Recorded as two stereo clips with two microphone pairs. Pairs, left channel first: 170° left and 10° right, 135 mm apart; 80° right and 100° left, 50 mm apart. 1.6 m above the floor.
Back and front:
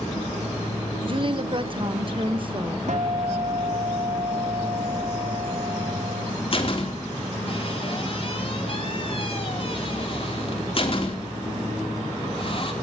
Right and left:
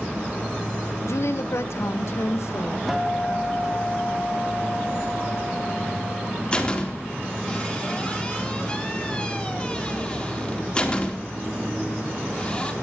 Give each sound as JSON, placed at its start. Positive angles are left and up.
{"t": 1.0, "sound": "a woman speaking", "azimuth_deg": -60, "distance_m": 1.5}
{"t": 2.9, "sound": "a guitar", "azimuth_deg": 10, "distance_m": 3.0}
{"t": 6.5, "sound": "a door slam", "azimuth_deg": -145, "distance_m": 3.5}